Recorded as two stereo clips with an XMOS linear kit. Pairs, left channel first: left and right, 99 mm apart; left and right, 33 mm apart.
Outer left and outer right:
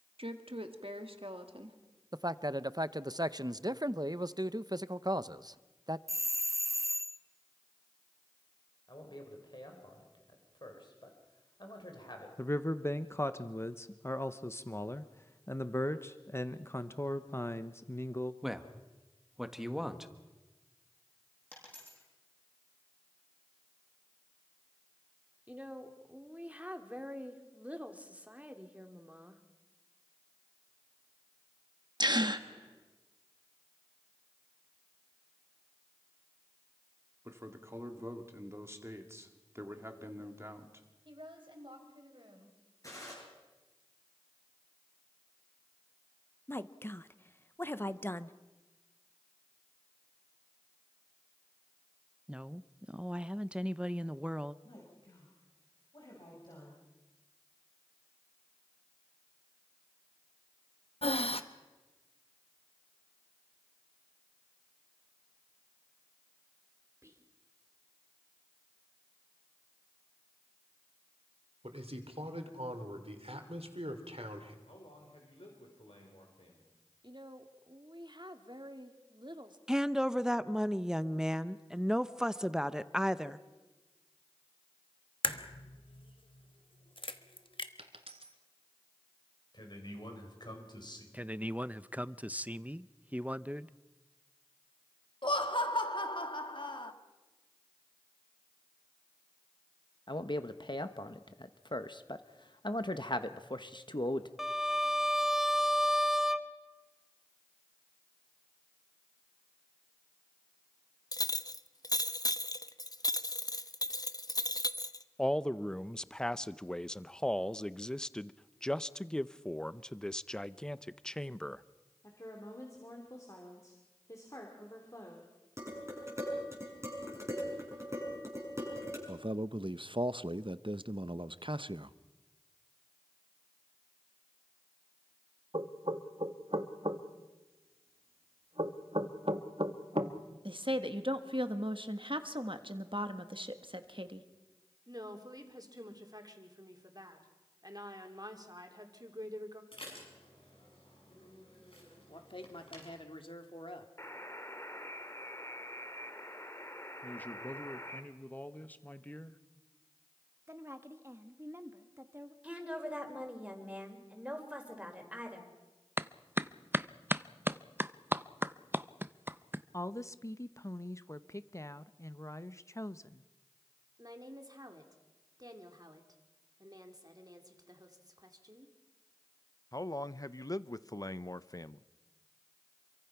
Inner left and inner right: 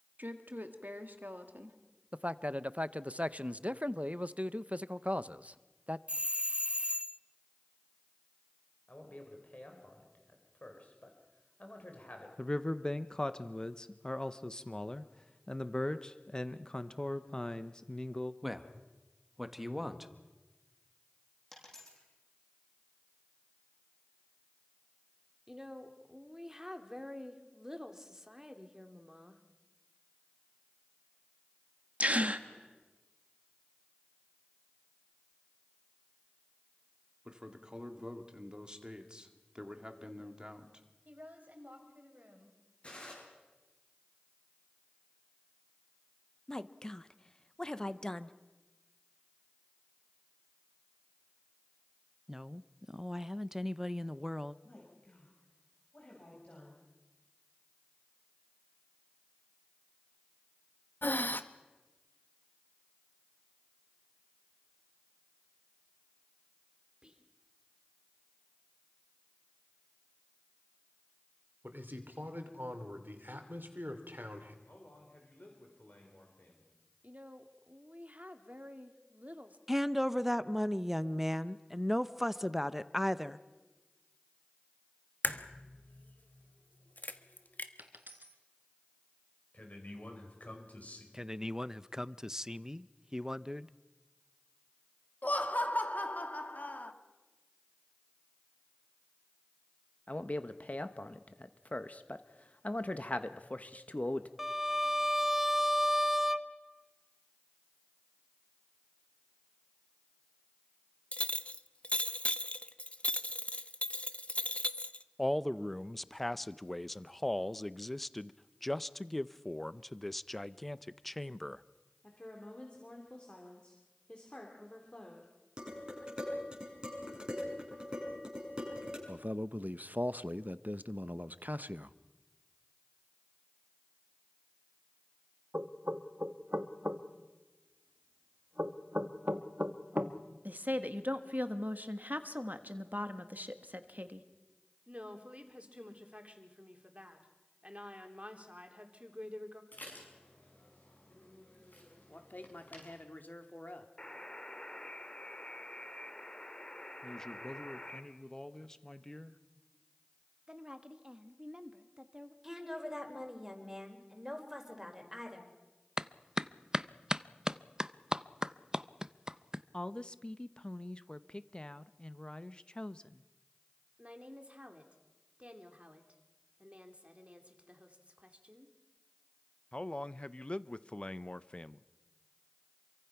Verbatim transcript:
stripped to its bare skeleton. The fact that it affected the sections differently was due to physical causes. That... I won't be able to pay up on it at first, but I want her to have it. The riverbank cottonwoods are also smaller, and the birch and contour pines mingle... Well, what do you want? You know, we have very little society here, Mama. But for the colored vote in those states, there would have been no doubt. He rose and walked through the room. My God, what have I done? No, no, I haven't anybody in the world. My God, what have I done? But as he plodded onward, the atmosphere of town... How long have you lived with the Langmore family? You know, we have very little... Hand over that money, young man, and no fuss about it either. Can anyone have come to see... Can anyone have come to see me? He wondered. I won't be able to pay up on it at first, but I want her to have it before she's too old. All the rooms, passageways, and halls existed just to give form to this gigantic chamber. After a moment's mournful silence, his heart overflowed. Othello believes falsely that Desdemona loves Cassio. They say that you don't feel the motion half so much in the bottom of the ship, said Katie. No, Philippe has too much affection for me for that, and I, on my side, have too great a regard. What fate might they have in reserve for us? Is your brother acquainted with all this, my dear? Then Raggedy Ann remembered that there was... Hand over that money, young man, and no fuss about it either. All the speedy ponies were picked out and riders chosen. My name is Howard, Daniel Howard, the man said in answer to the host's question. How long have you lived with the Langmore family?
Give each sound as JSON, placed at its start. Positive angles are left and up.
{"t": 0.2, "sound": "a woman speaking", "side_deg": -65, "distance_m": 2.0}
{"t": 2.1, "sound": "a man speaking", "side_deg": -40, "distance_m": 0.7}
{"t": 6.1, "sound": "a doorbell", "side_deg": -30, "distance_m": 0.7}
{"t": 8.9, "sound": "a man speaking", "side_deg": 50, "distance_m": 3.5}
{"t": 12.4, "sound": "a man speaking", "side_deg": 25, "distance_m": 0.8}
{"t": 18.4, "sound": "a man speaking", "side_deg": -5, "distance_m": 1.5}
{"t": 21.5, "sound": "a dropped coin", "side_deg": 15, "distance_m": 7.5}
{"t": 25.5, "sound": "a woman speaking", "side_deg": -15, "distance_m": 2.0}
{"t": 32.0, "sound": "a gasp", "side_deg": -45, "distance_m": 1.0}
{"t": 37.2, "sound": "a man speaking", "side_deg": -25, "distance_m": 2.5}
{"t": 41.0, "sound": "a woman speaking", "side_deg": -55, "distance_m": 4.5}
{"t": 42.8, "sound": "a gunshot", "side_deg": 35, "distance_m": 9.0}
{"t": 46.5, "sound": "a woman speaking", "side_deg": 20, "distance_m": 0.8}
{"t": 52.3, "sound": "a woman speaking", "side_deg": -10, "distance_m": 0.5}
{"t": 54.6, "sound": "a woman speaking", "side_deg": 50, "distance_m": 5.5}
{"t": 61.0, "sound": "breathing", "side_deg": 75, "distance_m": 1.0}
{"t": 67.0, "sound": "whispering", "side_deg": -30, "distance_m": 2.5}
{"t": 71.6, "sound": "a man speaking", "side_deg": -75, "distance_m": 3.0}
{"t": 74.7, "sound": "a man speaking", "side_deg": 75, "distance_m": 4.5}
{"t": 77.0, "sound": "a woman speaking", "side_deg": -50, "distance_m": 1.7}
{"t": 79.7, "sound": "a woman speaking", "side_deg": -5, "distance_m": 0.6}
{"t": 85.2, "sound": "a crack", "side_deg": 60, "distance_m": 1.2}
{"t": 87.8, "sound": "a dropped coin", "side_deg": -70, "distance_m": 2.0}
{"t": 89.5, "sound": "a man speaking", "side_deg": 50, "distance_m": 5.0}
{"t": 91.1, "sound": "a man speaking", "side_deg": -15, "distance_m": 0.5}
{"t": 95.2, "sound": "laughter", "side_deg": 55, "distance_m": 2.0}
{"t": 100.1, "sound": "a man speaking", "side_deg": 50, "distance_m": 1.0}
{"t": 104.4, "sound": "a violin", "side_deg": -5, "distance_m": 0.7}
{"t": 111.1, "sound": "a clink", "side_deg": 40, "distance_m": 0.7}
{"t": 115.2, "sound": "a man speaking", "side_deg": 5, "distance_m": 0.5}
{"t": 122.0, "sound": "a woman speaking", "side_deg": 30, "distance_m": 3.0}
{"t": 125.6, "sound": "dishes clattering", "side_deg": -25, "distance_m": 7.0}
{"t": 129.1, "sound": "a man speaking", "side_deg": -55, "distance_m": 0.7}
{"t": 135.5, "sound": "knocking", "side_deg": -70, "distance_m": 1.3}
{"t": 140.4, "sound": "a woman speaking", "side_deg": -60, "distance_m": 1.3}
{"t": 144.9, "sound": "a woman speaking", "side_deg": -40, "distance_m": 3.0}
{"t": 149.7, "sound": "dishes clattering", "side_deg": 65, "distance_m": 6.5}
{"t": 152.1, "sound": "a man speaking", "side_deg": 60, "distance_m": 2.0}
{"t": 154.0, "sound": "a buzzer", "side_deg": 25, "distance_m": 1.6}
{"t": 157.0, "sound": "a man speaking", "side_deg": 15, "distance_m": 1.2}
{"t": 160.5, "sound": "a woman speaking", "side_deg": -25, "distance_m": 1.7}
{"t": 162.4, "sound": "a woman speaking", "side_deg": -15, "distance_m": 4.0}
{"t": 166.0, "sound": "a clap", "side_deg": -20, "distance_m": 0.5}
{"t": 169.7, "sound": "a woman speaking", "side_deg": 30, "distance_m": 0.8}
{"t": 174.0, "sound": "a woman speaking", "side_deg": -40, "distance_m": 2.5}
{"t": 179.7, "sound": "a man speaking", "side_deg": 35, "distance_m": 0.6}